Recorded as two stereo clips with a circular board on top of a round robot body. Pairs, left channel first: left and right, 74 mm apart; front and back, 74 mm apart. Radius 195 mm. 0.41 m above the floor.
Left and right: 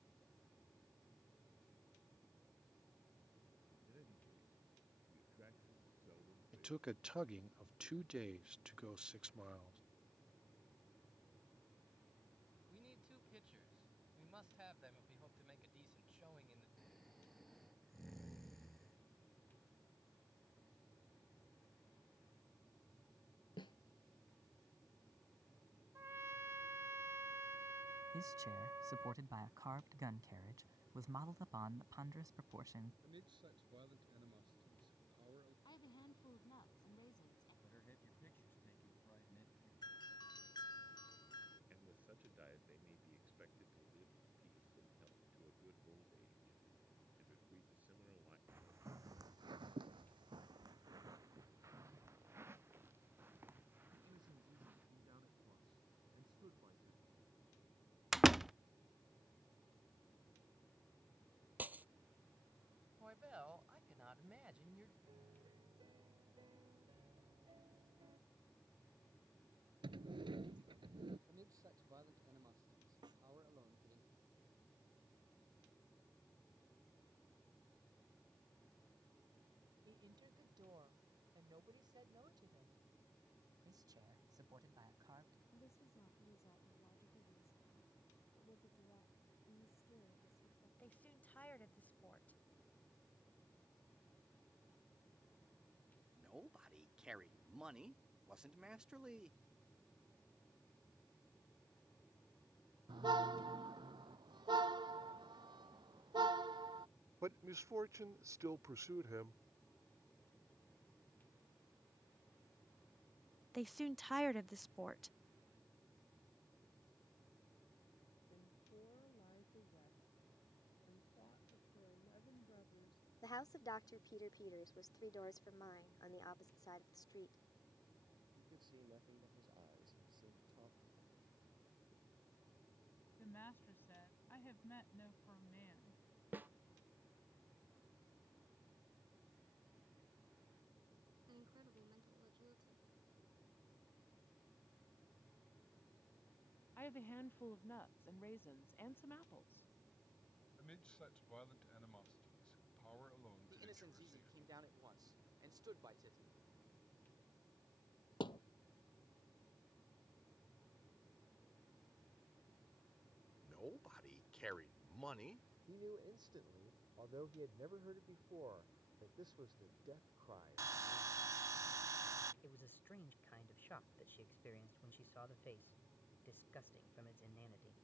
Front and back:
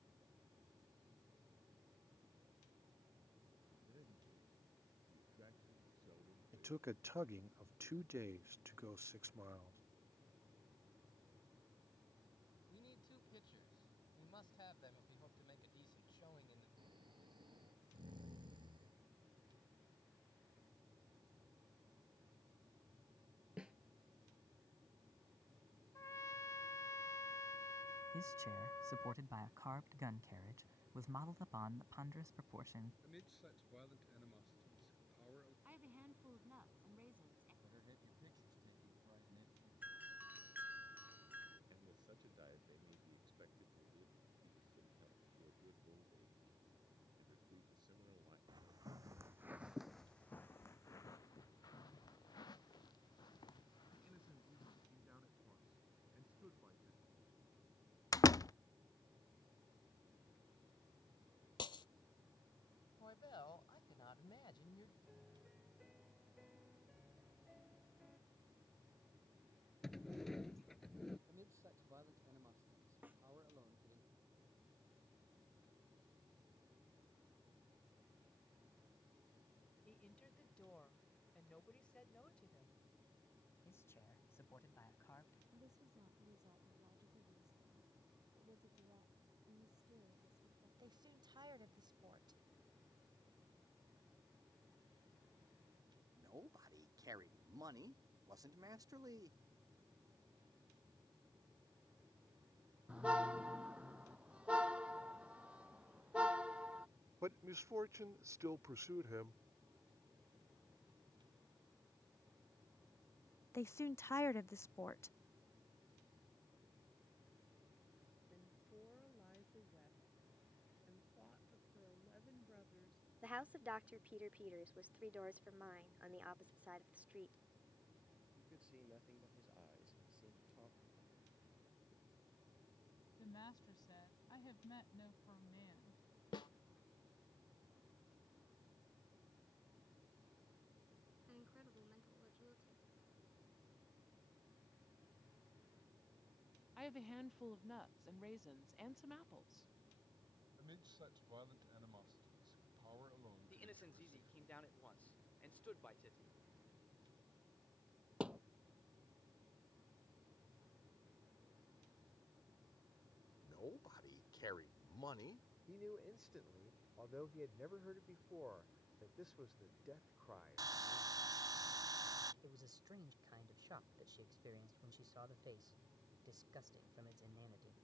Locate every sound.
3.9 s a man speaking: 145° right
6.5 s a man speaking: 160° right
12.7 s a man speaking: 10° right
16.8 s snoring: straight behind
23.6 s a snare drum: 100° left
25.9 s a trumpet: 40° right
28.1 s a man speaking: 130° right
33.0 s a man speaking: 95° right
35.6 s a woman speaking: 110° left
37.6 s a man speaking: 155° left
39.8 s a doorbell: 110° left
41.7 s a man speaking: 160° right
48.5 s footsteps: 150° right; by 54.9 s 20° right
53.9 s a man speaking: 105° right
58.1 s a door slam: 5° right
61.6 s breaking glass: 20° right
63.0 s a woman speaking: 15° right
65.1 s a piano: 95° right
69.8 s a sliding door: 85° right
71.3 s a man speaking: 130° right
73.0 s a snare drum: 115° right
79.8 s a woman speaking: 75° right
83.7 s a man speaking: 55° right
85.5 s a woman speaking: 145° left
90.8 s a woman speaking: 160° left
96.2 s a man speaking: 165° right
102.9 s a car horn: 105° right
107.2 s a man speaking: 135° right
113.5 s a woman speaking: straight ahead
118.3 s a woman speaking: 90° left
123.2 s a woman speaking: 110° left
128.3 s a man speaking: 105° right
133.2 s a woman speaking: 30° left
136.3 s a snare drum: 20° right
141.3 s a woman speaking: 105° right
146.8 s a woman speaking: 95° left
150.6 s a man speaking: 170° left
153.5 s a man speaking: 70° right
158.2 s a thud: 105° left
163.4 s a man speaking: 10° left
165.7 s a man speaking: 95° right
170.6 s a bell: 140° right
172.4 s a man speaking: 155° left